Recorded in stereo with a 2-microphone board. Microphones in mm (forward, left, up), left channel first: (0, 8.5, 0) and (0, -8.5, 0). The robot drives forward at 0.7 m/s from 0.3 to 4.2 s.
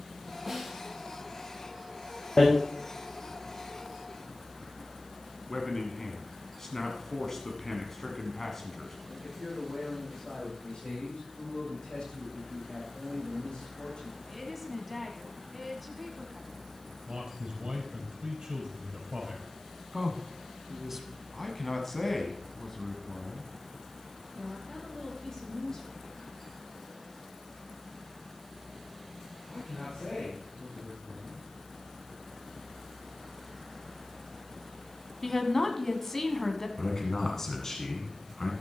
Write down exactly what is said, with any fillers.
Weapon in hand, Snap forced the panic-stricken passengers. If you're the whale on the side of Mercedes, who will test you if you have only the misfortune? It isn't a dagger. It's a paper cutter. Lost his wife and three children in a fire. Oh, this I cannot say, was the reply. Well, I've got a little piece of news for you. I cannot say, was the reply. He had not yet seen her that I cannot, said she. I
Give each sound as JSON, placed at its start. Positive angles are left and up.
{"t": 0.5, "sound": "a snare drum", "side_deg": -5, "distance_m": 3.5}
{"t": 2.4, "sound": "hammering", "side_deg": 80, "distance_m": 3.0}
{"t": 5.5, "sound": "a man speaking", "side_deg": 25, "distance_m": 1.5}
{"t": 9.1, "sound": "a man speaking", "side_deg": 30, "distance_m": 7.0}
{"t": 10.6, "sound": "a man speaking", "side_deg": 75, "distance_m": 8.0}
{"t": 14.3, "sound": "a woman speaking", "side_deg": -5, "distance_m": 1.5}
{"t": 17.1, "sound": "a man speaking", "side_deg": -60, "distance_m": 4.5}
{"t": 19.9, "sound": "a man speaking", "side_deg": -20, "distance_m": 1.4}
{"t": 21.3, "sound": "a man speaking", "side_deg": 15, "distance_m": 1.2}
{"t": 24.4, "sound": "a woman speaking", "side_deg": 30, "distance_m": 4.5}
{"t": 29.4, "sound": "a man speaking", "side_deg": 60, "distance_m": 4.0}
{"t": 35.2, "sound": "a woman speaking", "side_deg": 20, "distance_m": 1.3}
{"t": 36.8, "sound": "a man speaking", "side_deg": 30, "distance_m": 2.0}